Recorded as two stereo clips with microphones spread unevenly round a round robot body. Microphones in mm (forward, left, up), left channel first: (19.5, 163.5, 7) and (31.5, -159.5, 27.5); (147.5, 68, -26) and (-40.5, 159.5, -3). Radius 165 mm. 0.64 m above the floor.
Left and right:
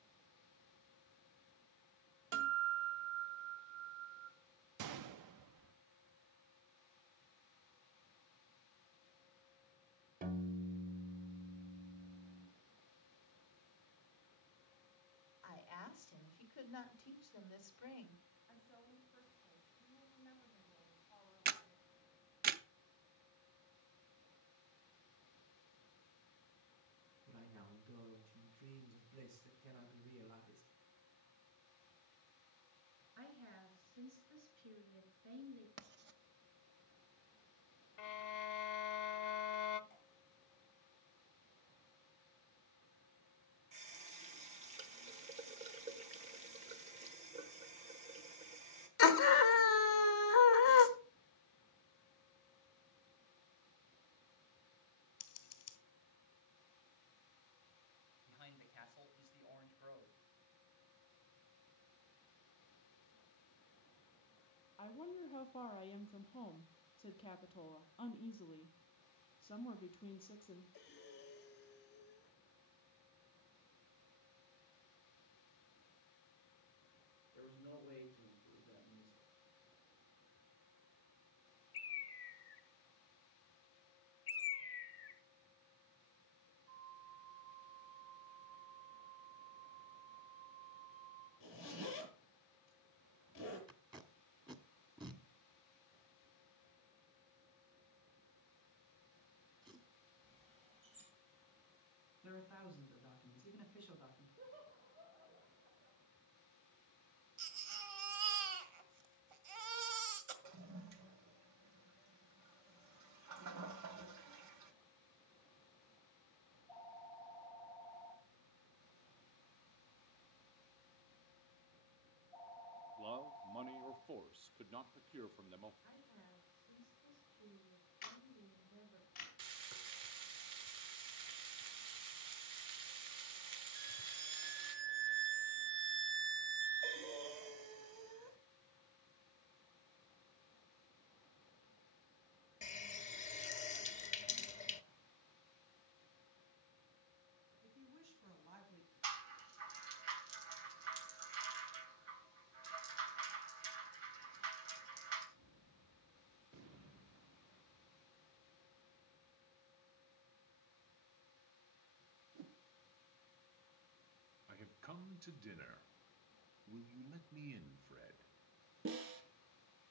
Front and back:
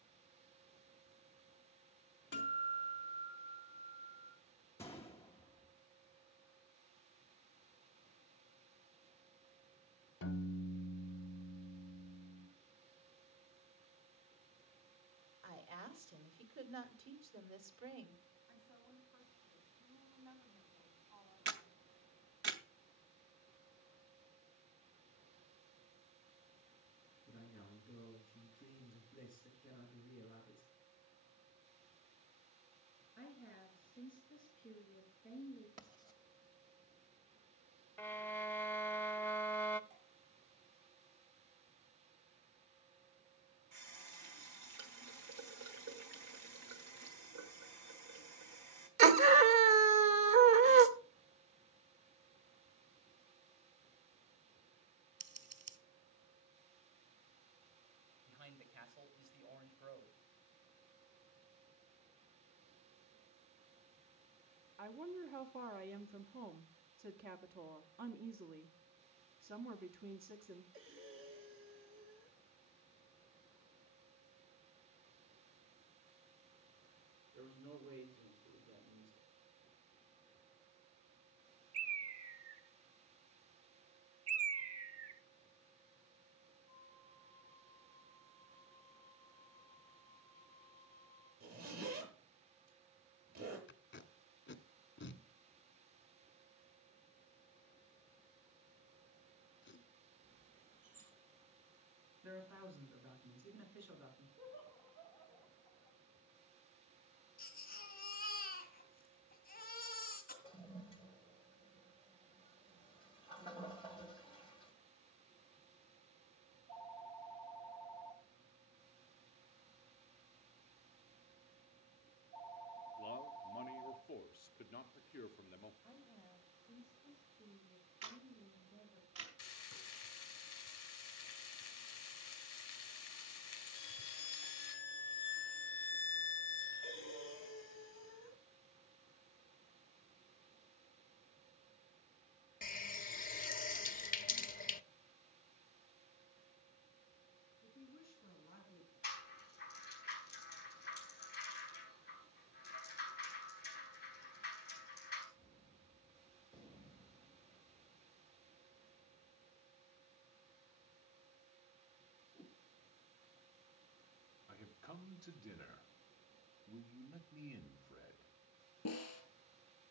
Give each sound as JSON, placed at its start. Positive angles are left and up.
{"t": 2.3, "sound": "a guitar", "azimuth_deg": -75, "distance_m": 2.5}
{"t": 4.8, "sound": "a gunshot", "azimuth_deg": -95, "distance_m": 0.6}
{"t": 10.2, "sound": "a piano", "azimuth_deg": -20, "distance_m": 1.2}
{"t": 15.4, "sound": "a woman speaking", "azimuth_deg": 140, "distance_m": 2.0}
{"t": 18.5, "sound": "a woman speaking", "azimuth_deg": 175, "distance_m": 5.0}
{"t": 21.4, "sound": "a camera shutter", "azimuth_deg": -150, "distance_m": 0.5}
{"t": 27.3, "sound": "a man speaking", "azimuth_deg": -110, "distance_m": 6.0}
{"t": 33.2, "sound": "a woman speaking", "azimuth_deg": -115, "distance_m": 7.5}
{"t": 35.8, "sound": "writing", "azimuth_deg": -145, "distance_m": 0.8}
{"t": 38.0, "sound": "a violin", "azimuth_deg": 60, "distance_m": 0.7}
{"t": 39.9, "sound": "dripping", "azimuth_deg": 155, "distance_m": 5.0}
{"t": 43.7, "sound": "a running tap", "azimuth_deg": -160, "distance_m": 1.4}
{"t": 49.0, "sound": "a scream", "azimuth_deg": 140, "distance_m": 2.5}
{"t": 55.2, "sound": "scissors", "azimuth_deg": 110, "distance_m": 1.7}
{"t": 58.3, "sound": "a man speaking", "azimuth_deg": 130, "distance_m": 2.5}
{"t": 64.8, "sound": "a woman speaking", "azimuth_deg": 150, "distance_m": 1.1}
{"t": 70.7, "sound": "breathing", "azimuth_deg": 145, "distance_m": 1.1}
{"t": 77.3, "sound": "a man speaking", "azimuth_deg": 160, "distance_m": 9.0}
{"t": 81.7, "sound": "a bird", "azimuth_deg": 145, "distance_m": 1.0}
{"t": 86.7, "sound": "a flute", "azimuth_deg": -35, "distance_m": 3.0}
{"t": 91.4, "sound": "a zipper", "azimuth_deg": 150, "distance_m": 8.5}
{"t": 93.7, "sound": "tape being pulled", "azimuth_deg": -10, "distance_m": 1.4}
{"t": 100.2, "sound": "a bird", "azimuth_deg": -160, "distance_m": 1.7}
{"t": 102.2, "sound": "a man speaking", "azimuth_deg": -175, "distance_m": 6.0}
{"t": 104.4, "sound": "laughter", "azimuth_deg": -150, "distance_m": 3.5}
{"t": 107.4, "sound": "a baby crying", "azimuth_deg": -95, "distance_m": 1.8}
{"t": 110.4, "sound": "a toilet flushing", "azimuth_deg": -125, "distance_m": 1.3}
{"t": 116.5, "sound": "a phone ringing", "azimuth_deg": -175, "distance_m": 2.5}
{"t": 123.0, "sound": "a man speaking", "azimuth_deg": -15, "distance_m": 0.7}
{"t": 125.8, "sound": "a woman speaking", "azimuth_deg": -125, "distance_m": 3.0}
{"t": 128.0, "sound": "a camera shutter", "azimuth_deg": 160, "distance_m": 4.0}
{"t": 129.4, "sound": "frying", "azimuth_deg": -55, "distance_m": 3.5}
{"t": 133.8, "sound": "a violin", "azimuth_deg": -40, "distance_m": 5.0}
{"t": 136.8, "sound": "breathing", "azimuth_deg": -55, "distance_m": 2.5}
{"t": 142.6, "sound": "a running tap", "azimuth_deg": 25, "distance_m": 0.6}
{"t": 147.6, "sound": "a woman speaking", "azimuth_deg": -105, "distance_m": 6.0}
{"t": 149.0, "sound": "a rattle", "azimuth_deg": -95, "distance_m": 3.5}
{"t": 155.3, "sound": "a gunshot", "azimuth_deg": -135, "distance_m": 1.6}
{"t": 162.3, "sound": "a whoosh", "azimuth_deg": -105, "distance_m": 0.7}
{"t": 164.5, "sound": "a man speaking", "azimuth_deg": -145, "distance_m": 1.0}
{"t": 168.8, "sound": "a snare drum", "azimuth_deg": -35, "distance_m": 3.5}